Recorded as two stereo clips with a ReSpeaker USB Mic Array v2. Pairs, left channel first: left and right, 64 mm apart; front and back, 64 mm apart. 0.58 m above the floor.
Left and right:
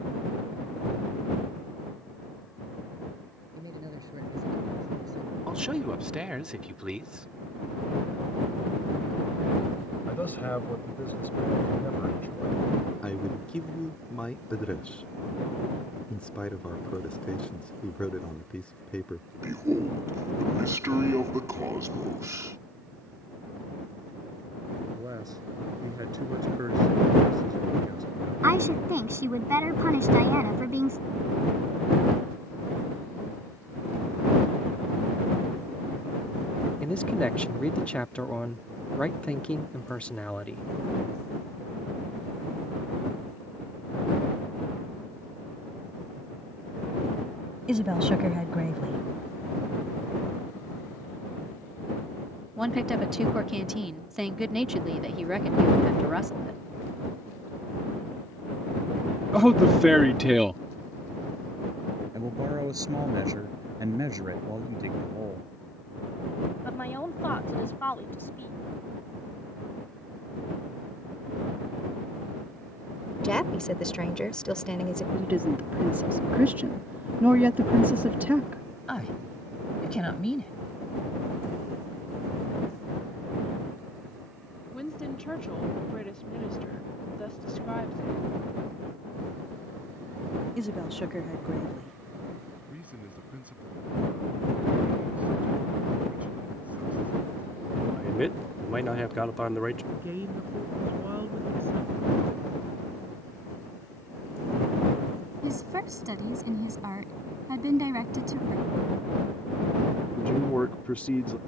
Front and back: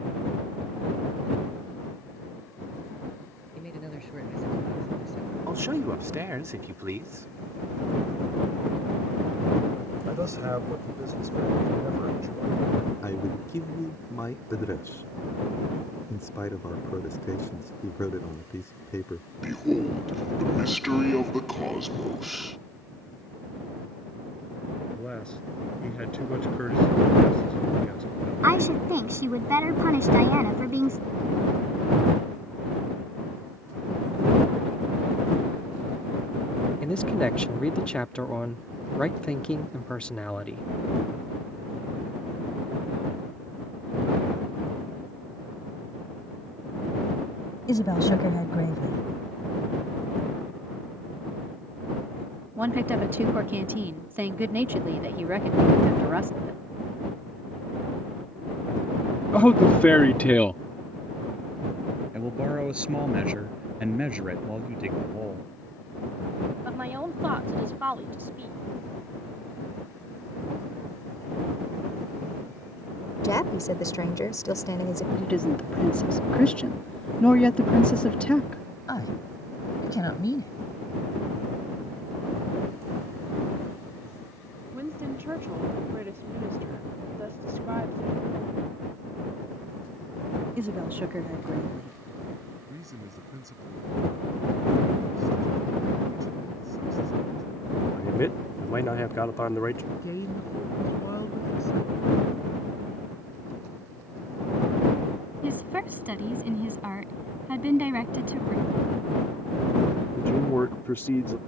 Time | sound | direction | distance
3.5 | a man speaking | 85° right | ?
5.5 | a man speaking | 160° right | ?
10.1 | a man speaking | 150° left | ?
13.0 | a man speaking | 25° left | ?
19.4 | a man speaking | 90° right | ?
24.9 | a man speaking | 75° right | ?
28.4 | a woman speaking | 135° right | ?
36.8 | a man speaking | 50° left | ?
47.7 | a woman speaking | 15° right | ?
52.6 | a woman speaking | 170° right | ?
59.3 | a man speaking | 10° right | ?
62.1 | a man speaking | 105° right | ?
66.7 | a woman speaking | 130° left | ?
73.2 | a woman speaking | 15° left | ?
75.1 | a woman speaking | 55° right | ?
78.9 | a woman speaking | 15° left | ?
84.7 | a woman speaking | 160° left | ?
90.6 | a woman speaking | 175° right | ?
92.7 | a man speaking | 155° right | ?
98.0 | a man speaking | 5° left | ?
99.9 | a woman speaking | 40° right | ?
105.4 | a woman speaking | 120° right | ?
110.2 | a man speaking | 35° left | ?